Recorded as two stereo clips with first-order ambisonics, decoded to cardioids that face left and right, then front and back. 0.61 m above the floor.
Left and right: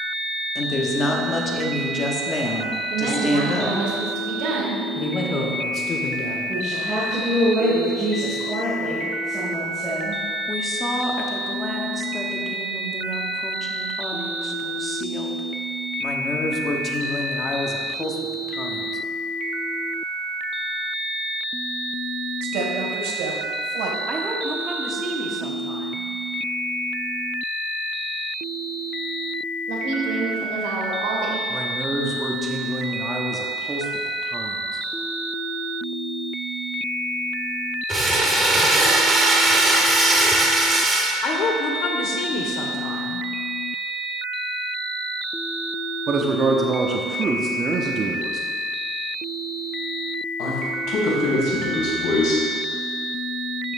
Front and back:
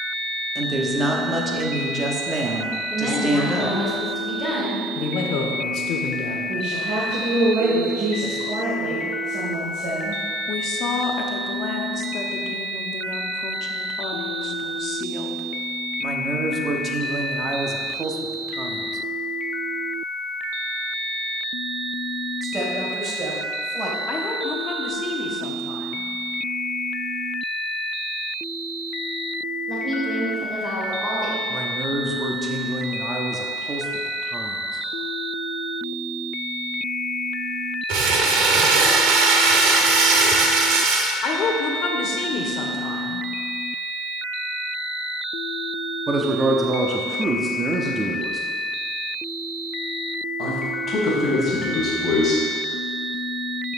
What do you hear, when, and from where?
0.6 s a woman speaking: 130° left, 1.0 m
2.8 s a woman speaking: 85° right, 2.5 m
5.0 s a man speaking: 35° left, 1.5 m
6.5 s a woman speaking: 170° right, 2.5 m
10.5 s a woman speaking: 20° left, 1.0 m
16.0 s a man speaking: 135° left, 0.8 m
22.4 s a woman speaking: 110° right, 2.5 m
24.1 s a woman speaking: 35° right, 1.2 m
29.7 s a woman speaking: 100° right, 2.5 m
31.5 s a man speaking: 150° right, 0.9 m
37.9 s crumpling: 170° right, 1.6 m
41.2 s a woman speaking: 50° left, 1.5 m
46.1 s a man speaking: 125° right, 0.7 m
50.4 s a man speaking: 70° left, 3.5 m